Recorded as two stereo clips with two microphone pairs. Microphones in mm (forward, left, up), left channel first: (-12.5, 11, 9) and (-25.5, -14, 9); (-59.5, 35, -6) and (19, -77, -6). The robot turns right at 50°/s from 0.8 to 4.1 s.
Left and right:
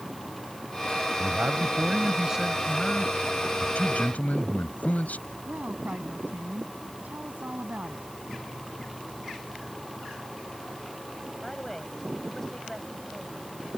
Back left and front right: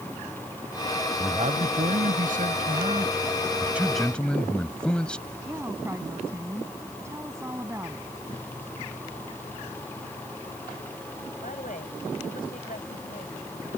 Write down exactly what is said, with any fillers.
Will that be Florian, he said to her? The two gentlemen who influenced... Well, cried D'Artagnan, tell us all about it.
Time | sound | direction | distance
1.2 | a man speaking | 105° right | ?
5.5 | a woman speaking | 125° right | ?
11.4 | a woman speaking | 140° left | ?